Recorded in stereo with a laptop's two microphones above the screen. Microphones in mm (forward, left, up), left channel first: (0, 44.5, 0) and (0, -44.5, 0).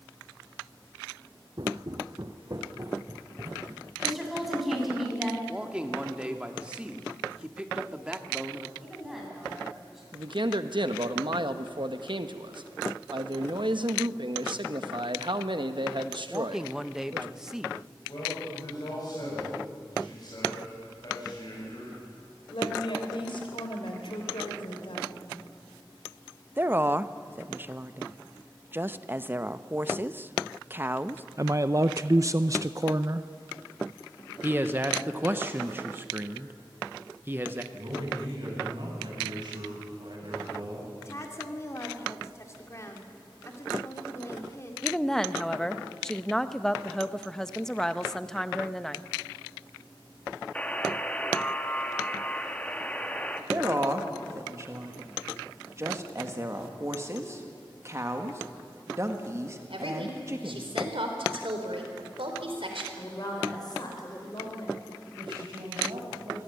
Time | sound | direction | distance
1.6 | footsteps | 50° right (ahead or behind) | 1.7 m
4.0 | a woman speaking | centre (ahead or behind) | 7 m
5.5 | a man speaking | 10° right (ahead or behind) | 2 m
8.8 | a woman speaking | 5° right (ahead or behind) | 9 m
10.1 | a man speaking | 65° right (ahead or behind) | 1.1 m
16.3 | a man speaking | 5° right (ahead or behind) | 0.6 m
18.1 | a man speaking | 45° left (ahead or behind) | 7 m
22.5 | a woman speaking | 65° left (ahead or behind) | 3.5 m
26.6 | a woman speaking | 25° right (ahead or behind) | 0.8 m
31.4 | a man speaking | 35° right (ahead or behind) | 0.5 m
34.4 | a man speaking | 25° right (ahead or behind) | 0.9 m
37.7 | a man speaking | 50° right (ahead or behind) | 8.5 m
41.0 | a woman speaking | 35° left (ahead or behind) | 2.5 m
44.8 | a woman speaking | 5° left (ahead or behind) | 0.6 m
50.5 | a buzzer | 15° left (ahead or behind) | 1.5 m
53.5 | a woman speaking | 30° right (ahead or behind) | 1.6 m
59.7 | a woman speaking | 80° right | 4 m
63.0 | a woman speaking | 50° left (ahead or behind) | 5 m
65.2 | a woman speaking | 65° right (ahead or behind) | 4.5 m